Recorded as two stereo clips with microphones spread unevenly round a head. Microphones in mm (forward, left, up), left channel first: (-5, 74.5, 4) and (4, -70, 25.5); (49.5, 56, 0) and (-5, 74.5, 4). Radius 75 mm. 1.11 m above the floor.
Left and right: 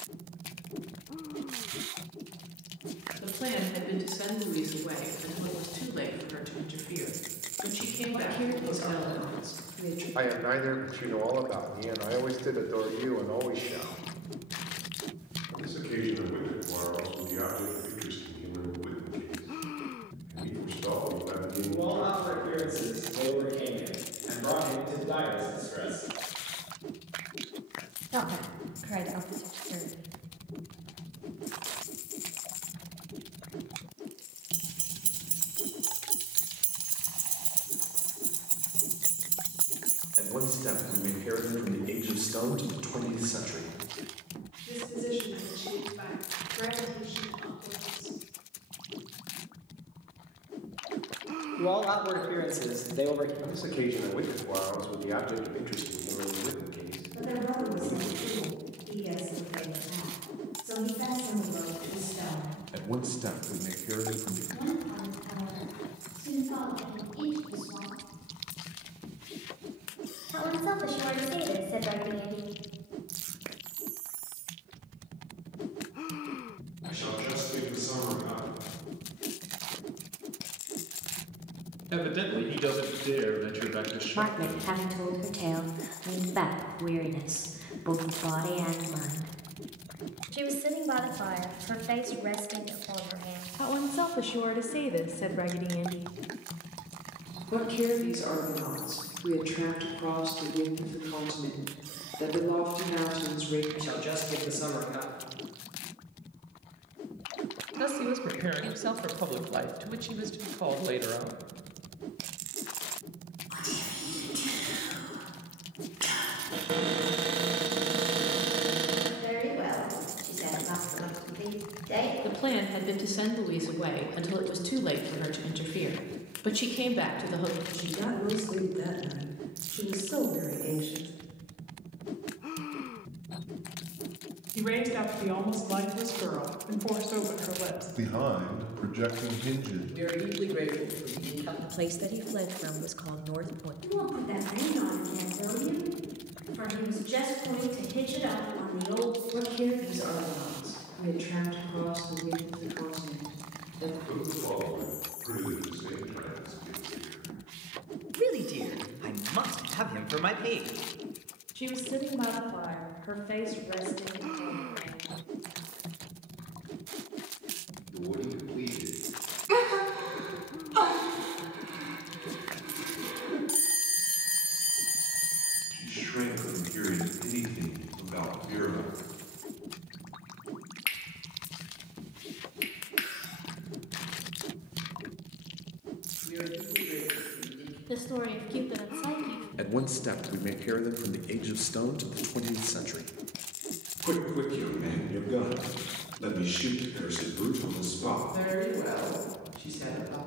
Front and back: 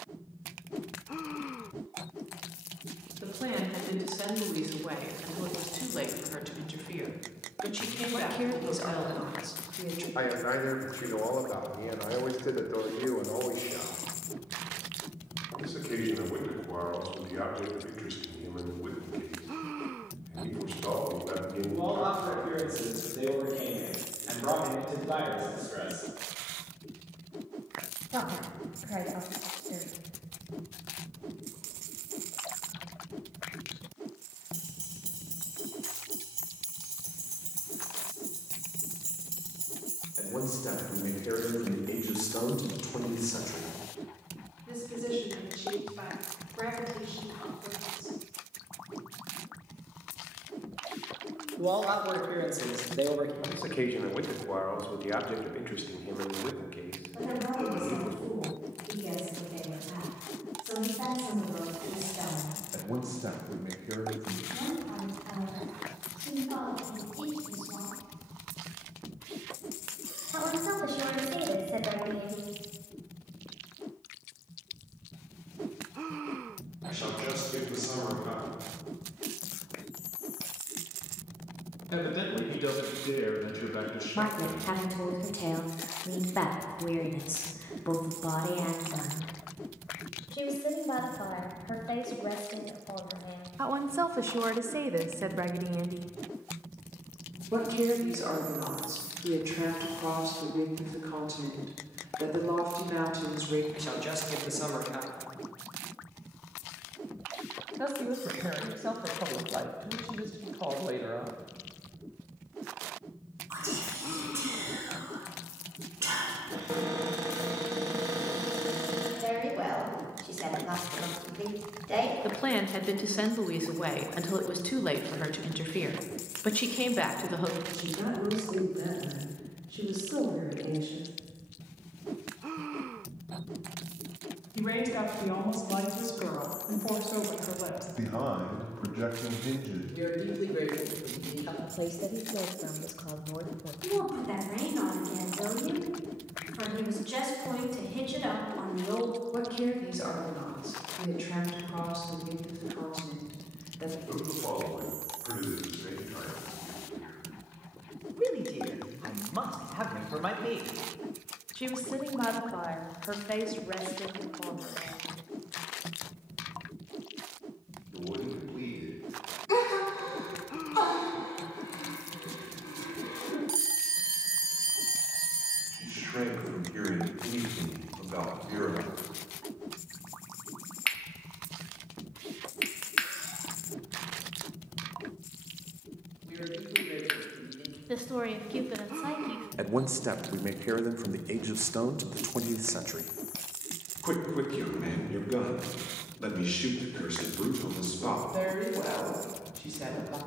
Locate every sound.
3.2 s a woman speaking: 130° left, 1.7 m; by 9.1 s 50° left, 2.5 m
8.1 s a woman speaking: 70° left, 1.8 m
10.2 s a man speaking: 20° right, 1.0 m
15.5 s a man speaking: 75° left, 3 m
21.7 s a man speaking: 90° left, 2.5 m
28.1 s a woman speaking: 145° right, 0.8 m
34.5 s keys jangling: 145° right, 0.8 m
40.2 s a man speaking: straight ahead, 1.7 m
44.7 s a woman speaking: 95° left, 2.5 m
51.6 s a man speaking: 155° left, 0.9 m
53.4 s a man speaking: 35° left, 1.2 m
57.1 s a woman speaking: 85° left, 3.5 m
62.7 s a man speaking: 150° right, 0.8 m
64.5 s a woman speaking: 125° left, 3 m
70.3 s a woman speaking: 155° left, 1.5 m
76.8 s a man speaking: 70° left, 3.5 m
81.9 s a man speaking: 30° right, 1.4 m
84.2 s a woman speaking: 5° left, 0.8 m
90.3 s a woman speaking: 55° right, 0.7 m
93.6 s a woman speaking: 125° left, 0.5 m
97.5 s a woman speaking: 130° left, 2 m
103.7 s a man speaking: 70° left, 1.7 m
107.8 s a woman speaking: 120° right, 0.6 m
113.5 s whispering: 125° left, 3 m
116.5 s a cupboard door: 140° right, 0.5 m
119.2 s a woman speaking: 85° left, 3 m
122.2 s a woman speaking: 45° left, 1.0 m
127.7 s a woman speaking: 165° left, 1.7 m
134.6 s a woman speaking: 5° left, 1.5 m
138.0 s a man speaking: 130° right, 0.6 m
139.9 s a man speaking: 5° right, 1.7 m
141.6 s a woman speaking: 65° right, 0.5 m
143.8 s a woman speaking: 75° left, 3 m
149.3 s a woman speaking: 50° left, 2 m
154.1 s a man speaking: 45° left, 3.5 m
158.2 s a man speaking: 120° right, 0.6 m
161.6 s a woman speaking: 55° left, 1.1 m
167.9 s a man speaking: 115° left, 3 m
169.5 s a gasp: 20° right, 1.7 m
173.5 s a bell: 170° left, 1.2 m
175.7 s a man speaking: 115° left, 3 m
180.9 s cutlery clinking: 55° left, 0.5 m
186.2 s a man speaking: 100° left, 3 m
187.9 s a woman speaking: 95° left, 0.8 m
189.6 s a man speaking: 115° left, 0.6 m
194.0 s a man speaking: 50° left, 2.5 m
198.3 s a woman speaking: 85° left, 4 m